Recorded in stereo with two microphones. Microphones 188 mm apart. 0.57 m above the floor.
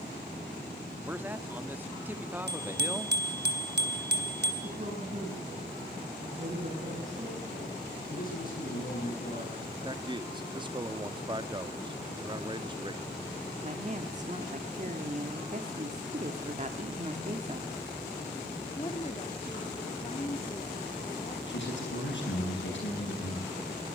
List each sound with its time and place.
1.1 s a man speaking: 10° right (ahead or behind), 1.1 m
2.5 s a bicycle bell: 65° right (ahead or behind), 2.5 m
4.6 s a woman speaking: 40° right (ahead or behind), 8 m
8.0 s a man speaking: 50° left (ahead or behind), 8 m
9.8 s a man speaking: 25° right (ahead or behind), 0.6 m
13.6 s a woman speaking: 40° right (ahead or behind), 1.4 m
18.8 s a woman speaking: 30° left (ahead or behind), 1.3 m
21.5 s a man speaking: 80° left, 10 m